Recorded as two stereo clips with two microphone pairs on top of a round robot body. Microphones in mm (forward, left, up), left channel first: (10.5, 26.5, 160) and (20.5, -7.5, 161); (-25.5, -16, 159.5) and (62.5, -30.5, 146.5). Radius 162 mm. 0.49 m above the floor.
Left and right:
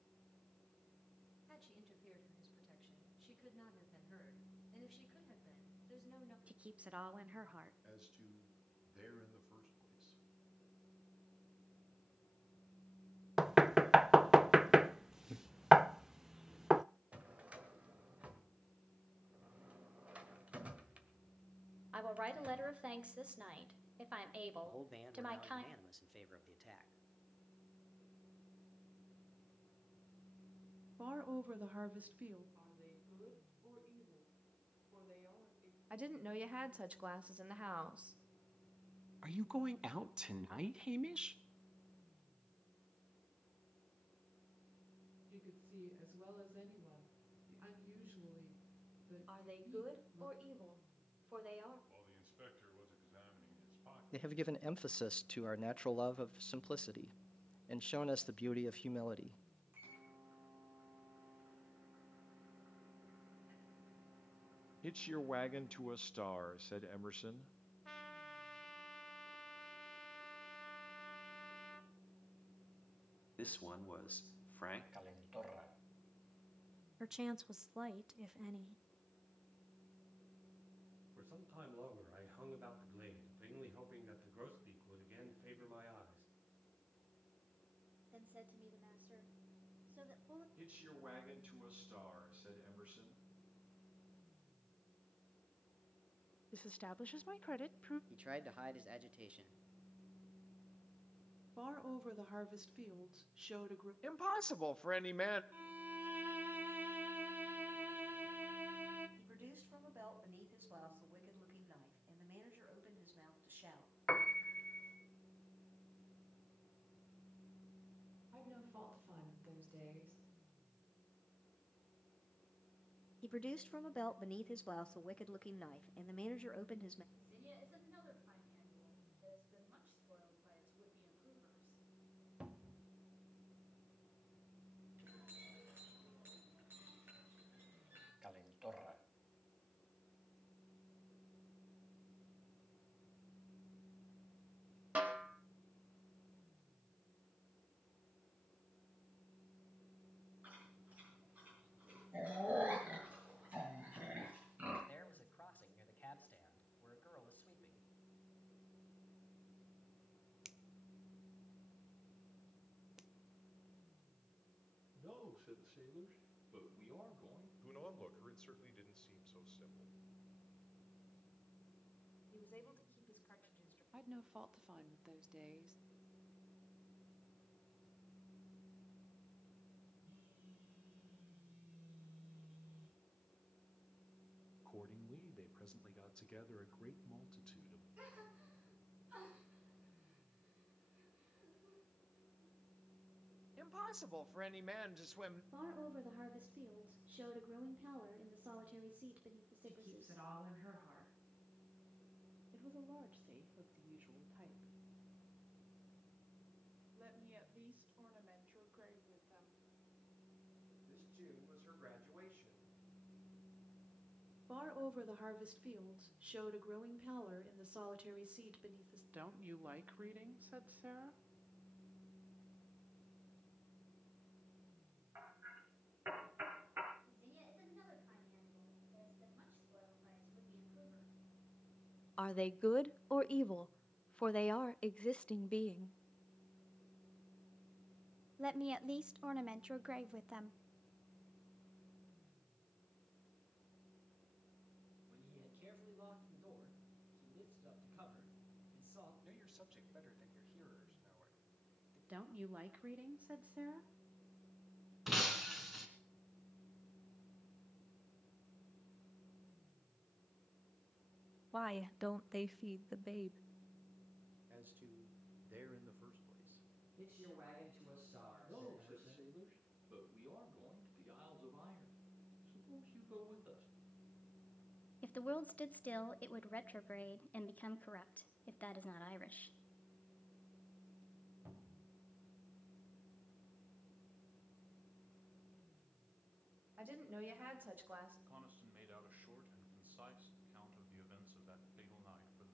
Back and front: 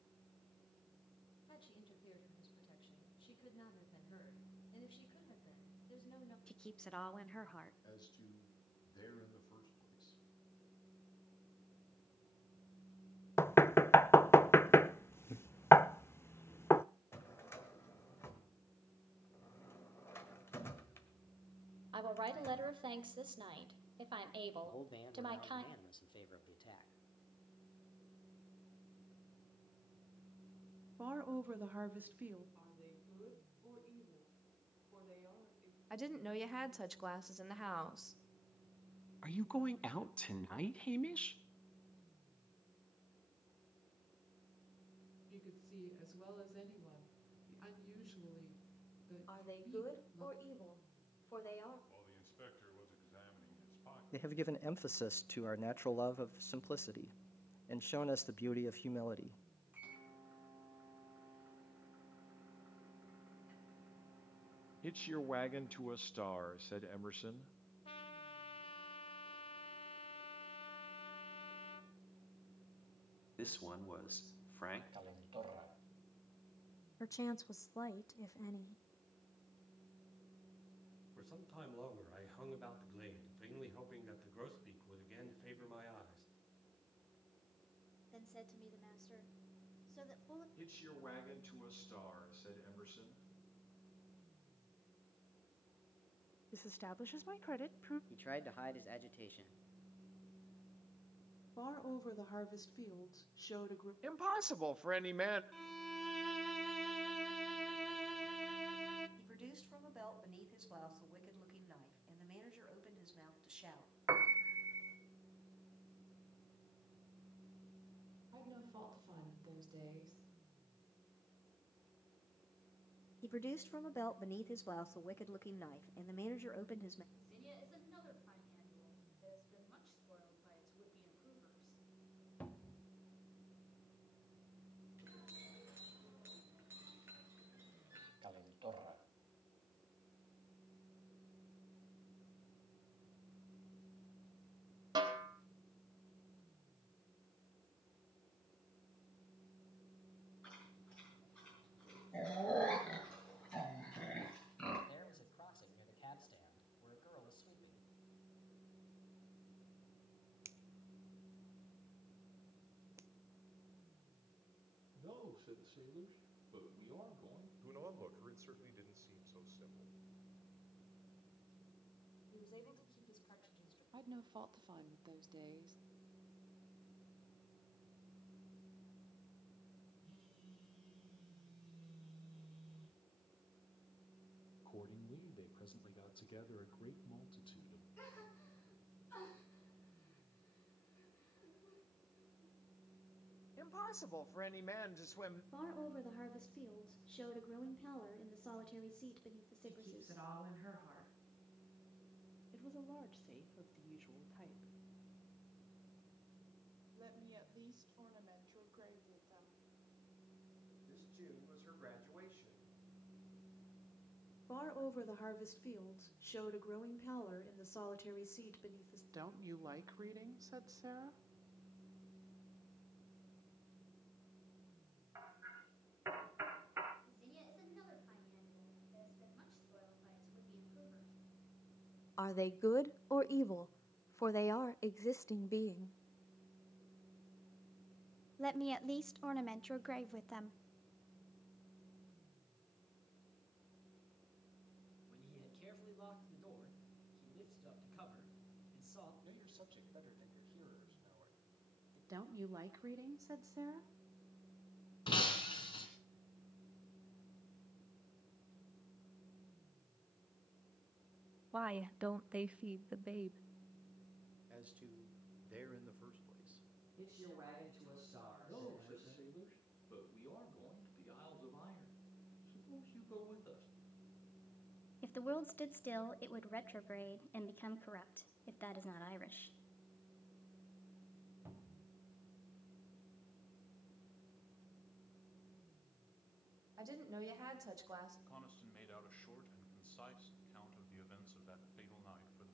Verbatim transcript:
Had she interfered for his protection, she could not have been heard. And if she could have been, there's no number. She keeps it all in her heart. As to there in the first place. I will write a letter of thanks this night, if I am able, the whole band to my kind unanimous in favor of the attack. Far over the harvest field. Are they good or evil? For they are. I didn't know you had such glasses in the house. Are you going out tonight, Hamish? He could see as well as anyone the unusually. The are they good or evil? For they are. While the inspector was examining his pocket. They have given emphasis to our natural love of simplicity and shown us the beauty of humility. Hitch your wagon to a star, said Emerson. This one was Frank Calentorra. Her chance was slight, if any. For some time longer, I hung about the glade, vainly hoping that the grosbeak would again favor my eyes. Then said to me the master, so that full of... Hitch your wagon to a star, said Emerson. This establishes my credit, proof... He tried to hide his agitation. Far over the harvest fields showed a group... Impossible for any man... He produced from a belt beneath his blouse a wicked-looking knife, and the manager opened his mouth to shout. I've no fault to find with those days. He produced from a belt beneath his blouse a wicked-looking knife, and the manager opened his mouth. Xenia is another fine annual that has been much spoiled by its would-be improvers. Calentorra. There was a crossing near the cab stand where a girl was sweeping. No, said the sailors, but we are going. To an onlooker, it certainly didn't seem so simple. He was able to keep his cartridges. I've no fault to find with those days. Accordingly, they presently got together a great multitude of... Impossible for any man to swim... Far over the harvest fields showed a growing pallor in the solitary seat beneath the cypresses. She keeps it all in her heart. It was a large safe of the usual type. Let me at least ornament your grave with them. This June was her graduation. Far over the harvest fields showed a growing pallor in the solitary seat beneath the... Don't you like reading? Said Sarah. Xenia is another fine animal that has been much spoiled by its would-be improvers. Are they good or evil? For they are existing being. Let me at least ornament your grave with them. Carefully locked the door, he lifted up the cover and saw... Know your subject better than your hearers, Howard. Don't you like reading? Said Sarah. Why don't they feed the babe? As to there in the first place. Hitch your wagon to a star, no, said the sailors, but we are going to the Isles of Iron. Suppose you go with us. If the world stood still, it would retrograde and become corrupt, if that is not Irish. I didn't know you had such glasses. Coniston made out a short and concise account of the events of that fatal night for the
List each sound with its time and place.
1.5 s a woman speaking: 160° right, 3.5 m
6.5 s a woman speaking: 100° right, 1.3 m
7.8 s a man speaking: 150° right, 4 m
13.4 s knocking: 135° right, 0.5 m
17.1 s a drawer: 125° right, 1.6 m
21.9 s a woman speaking: 20° right, 2.5 m
24.6 s a man speaking: 165° right, 1.6 m
31.0 s a woman speaking: 65° right, 1.8 m
32.5 s a woman speaking: 90° right, 9 m
35.9 s a woman speaking: 80° right, 1.5 m
39.2 s a woman speaking: 110° right, 1.1 m
45.3 s a woman speaking: 100° right, 6 m
49.3 s a woman speaking: 130° right, 4 m
51.9 s a man speaking: 125° right, 4.5 m
54.1 s a man speaking: 120° left, 0.8 m
59.7 s a microwave: 80° right, 5 m
64.8 s a man speaking: 95° left, 0.7 m
67.8 s a trumpet: 175° right, 0.9 m
73.4 s a man speaking: 100° left, 2 m
74.9 s a man speaking: 5° right, 4 m
77.0 s a woman speaking: 140° right, 0.9 m
81.2 s a man speaking: 100° right, 5 m
88.1 s a woman speaking: 100° right, 2.5 m
90.6 s a man speaking: 120° right, 8.5 m
96.5 s a woman speaking: 110° left, 0.8 m
98.1 s a man speaking: 115° right, 1.1 m
101.6 s a woman speaking: 140° right, 2 m
104.0 s a woman speaking: 55° left, 1.2 m
105.5 s a violin: 100° right, 1.2 m
109.2 s a woman speaking: 90° right, 4 m
114.1 s a piano: 50° left, 1.1 m
118.3 s a woman speaking: 50° right, 7 m
123.2 s a woman speaking: 120° left, 1.1 m
127.1 s a woman speaking: 100° right, 7 m
132.4 s a cupboard door: 115° right, 1.6 m
135.0 s a clink: 75° right, 8 m
138.2 s a man speaking: straight ahead, 3.5 m
144.9 s a snare drum: 35° right, 4.5 m
150.4 s chewing: 110° right, 8 m
154.9 s a man speaking: 145° left, 3.5 m
160.4 s a finger snap: straight ahead, 0.8 m
164.9 s a man speaking: 25° right, 5 m
167.6 s a man speaking: 40° left, 2.5 m
172.3 s a woman speaking: 140° left, 3 m
173.9 s a woman speaking: 10° right, 1.3 m
180.0 s a phone buzzing: 105° right, 6 m
184.7 s a man speaking: 170° left, 2.5 m
188.0 s a gasp: 120° right, 6.5 m
193.6 s a woman speaking: 150° right, 1.3 m
195.5 s a woman speaking: 105° right, 2.5 m
199.7 s a woman speaking: 75° right, 8 m
202.5 s a woman speaking: 95° right, 1.9 m
206.9 s a woman speaking: 35° right, 3.5 m
210.9 s a man speaking: 80° right, 9 m
214.5 s a woman speaking: 125° right, 2.5 m
219.1 s a woman speaking: 45° right, 1.6 m
225.2 s hammering: 70° right, 7 m
227.1 s a woman speaking: 100° right, 7 m
232.2 s a woman speaking: 125° left, 0.8 m
238.4 s a woman speaking: 90° right, 1.0 m
245.1 s a man speaking: 100° right, 6 m
249.2 s a man speaking: 5° right, 4 m
252.1 s a woman speaking: 40° right, 1.6 m
255.1 s breaking glass: 160° right, 2.5 m
261.5 s a woman speaking: 20° left, 0.7 m
264.5 s a man speaking: 80° right, 2.5 m
267.0 s a man speaking: 70° right, 8 m
268.4 s a man speaking: 120° right, 7.5 m
275.0 s a woman speaking: 100° left, 1.5 m
281.4 s a cupboard door: 70° right, 3.5 m
286.8 s a woman speaking: 50° right, 4 m
288.3 s a man speaking: 110° right, 2.5 m